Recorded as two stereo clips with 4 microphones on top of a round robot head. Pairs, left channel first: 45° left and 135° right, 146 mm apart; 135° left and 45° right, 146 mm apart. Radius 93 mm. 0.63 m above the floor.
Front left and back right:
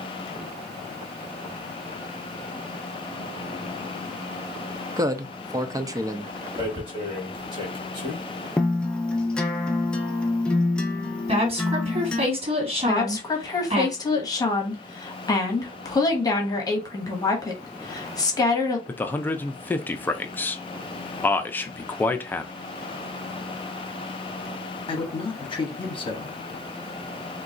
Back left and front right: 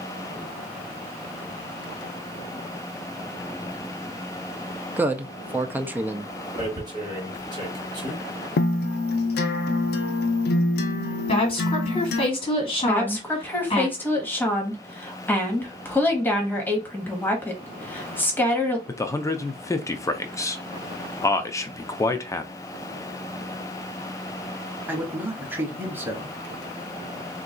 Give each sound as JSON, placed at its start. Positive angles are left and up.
{"t": 5.0, "sound": "a man speaking", "azimuth_deg": -110, "distance_m": 0.5}
{"t": 6.6, "sound": "tearing paper", "azimuth_deg": -95, "distance_m": 1.5}
{"t": 8.6, "sound": "a guitar", "azimuth_deg": 130, "distance_m": 0.5}
{"t": 11.3, "sound": "a woman speaking", "azimuth_deg": -175, "distance_m": 1.9}
{"t": 12.9, "sound": "a woman speaking", "azimuth_deg": 75, "distance_m": 1.2}
{"t": 18.9, "sound": "a man speaking", "azimuth_deg": 105, "distance_m": 0.5}
{"t": 24.9, "sound": "a man speaking", "azimuth_deg": 20, "distance_m": 1.0}